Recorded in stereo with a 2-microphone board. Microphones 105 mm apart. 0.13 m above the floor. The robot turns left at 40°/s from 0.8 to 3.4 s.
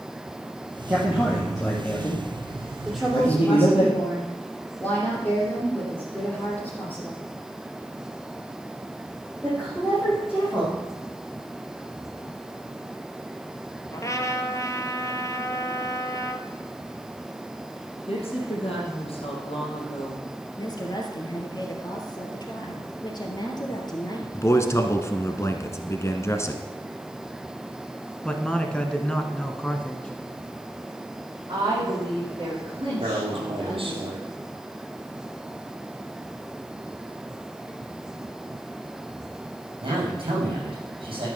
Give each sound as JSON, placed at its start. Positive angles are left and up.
{"t": 0.9, "sound": "a man speaking", "side_deg": -25, "distance_m": 2.5}
{"t": 2.9, "sound": "a woman speaking", "side_deg": -5, "distance_m": 4.5}
{"t": 9.4, "sound": "a woman speaking", "side_deg": -5, "distance_m": 4.5}
{"t": 13.9, "sound": "a trumpet", "side_deg": 30, "distance_m": 0.9}
{"t": 18.1, "sound": "a woman speaking", "side_deg": 65, "distance_m": 4.0}
{"t": 20.6, "sound": "a woman speaking", "side_deg": 45, "distance_m": 2.5}
{"t": 24.3, "sound": "a man speaking", "side_deg": 30, "distance_m": 1.1}
{"t": 28.2, "sound": "a man speaking", "side_deg": 10, "distance_m": 1.1}
{"t": 31.5, "sound": "a woman speaking", "side_deg": -45, "distance_m": 6.5}
{"t": 33.0, "sound": "a man speaking", "side_deg": -60, "distance_m": 3.5}
{"t": 39.8, "sound": "a man speaking", "side_deg": -55, "distance_m": 6.0}